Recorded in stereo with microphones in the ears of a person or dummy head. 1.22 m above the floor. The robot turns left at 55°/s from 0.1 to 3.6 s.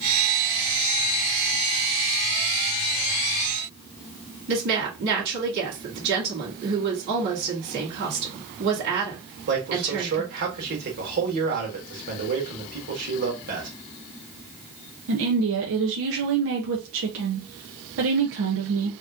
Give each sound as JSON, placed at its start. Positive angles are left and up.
{"t": 4.5, "sound": "a woman speaking", "side_deg": -55, "distance_m": 1.7}
{"t": 9.5, "sound": "a man speaking", "side_deg": -55, "distance_m": 1.4}
{"t": 15.1, "sound": "a woman speaking", "side_deg": -70, "distance_m": 0.8}